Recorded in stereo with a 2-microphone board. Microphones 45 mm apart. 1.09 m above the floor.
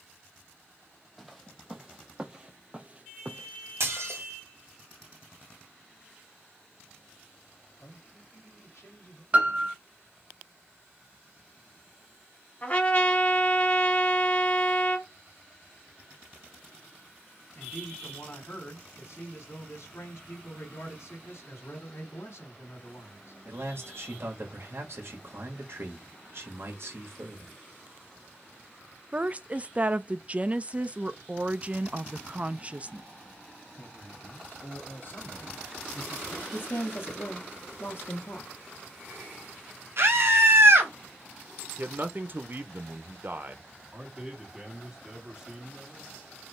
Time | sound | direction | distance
1.2 | footsteps | centre (ahead or behind) | 1.8 m
3.8 | dishes clattering | 65° right (ahead or behind) | 1.7 m
7.8 | a man speaking | 80° left | 3 m
9.3 | a piano | 30° right (ahead or behind) | 0.7 m
12.6 | a trumpet | 35° left (ahead or behind) | 1.7 m
17.6 | a man speaking | 75° left (ahead or behind) | 3 m
23.4 | a man speaking | 60° right (ahead or behind) | 1.8 m
29.1 | a woman speaking | 30° right (ahead or behind) | 0.5 m
33.8 | a man speaking | 40° left (ahead or behind) | 2.5 m
36.5 | a woman speaking | 55° left (ahead or behind) | 1.4 m
40.0 | a scream | 60° right (ahead or behind) | 2 m
41.8 | a man speaking | 40° right (ahead or behind) | 0.6 m
43.9 | a man speaking | 15° right (ahead or behind) | 2.5 m